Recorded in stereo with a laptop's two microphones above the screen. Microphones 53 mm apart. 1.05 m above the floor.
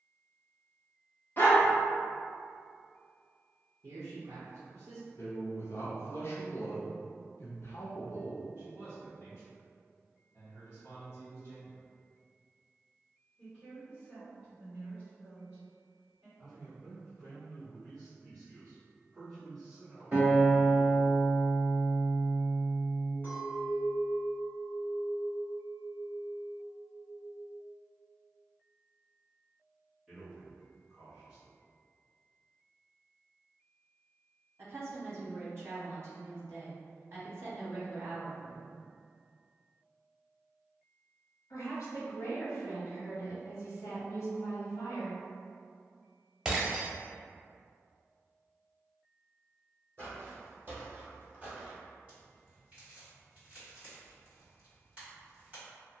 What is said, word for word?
Here she practiced. They were without flesh or blood, impalpable. She was good-natured, and her despondency was genuine. He carried the sack to the nearest village and Having abandoned the family of Luis Theseus, Hercules set out to look for water. It opened cautiously. Accustomed as we were to travel on two meals a day, I could set no regular hour for it. Perhaps the greater friend heard it as he sat musing by the fire.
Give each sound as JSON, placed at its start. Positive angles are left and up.
{"t": 1.4, "sound": "a dog barking", "side_deg": 35, "distance_m": 0.6}
{"t": 3.8, "sound": "a man speaking", "side_deg": -55, "distance_m": 0.6}
{"t": 5.2, "sound": "a man speaking", "side_deg": 50, "distance_m": 0.6}
{"t": 8.6, "sound": "a man speaking", "side_deg": 30, "distance_m": 0.9}
{"t": 13.4, "sound": "a woman speaking", "side_deg": -25, "distance_m": 1.5}
{"t": 16.4, "sound": "a man speaking", "side_deg": 5, "distance_m": 1.6}
{"t": 20.1, "sound": "a guitar", "side_deg": -25, "distance_m": 1.5}
{"t": 23.2, "sound": "a clink", "side_deg": 30, "distance_m": 0.9}
{"t": 30.1, "sound": "a man speaking", "side_deg": -15, "distance_m": 1.1}
{"t": 34.6, "sound": "a woman speaking", "side_deg": -45, "distance_m": 0.8}
{"t": 41.5, "sound": "a woman speaking", "side_deg": 70, "distance_m": 1.0}
{"t": 46.5, "sound": "breaking glass", "side_deg": -15, "distance_m": 0.9}
{"t": 50.0, "sound": "footsteps", "side_deg": -45, "distance_m": 1.8}
{"t": 52.1, "sound": "a crack", "side_deg": -20, "distance_m": 1.7}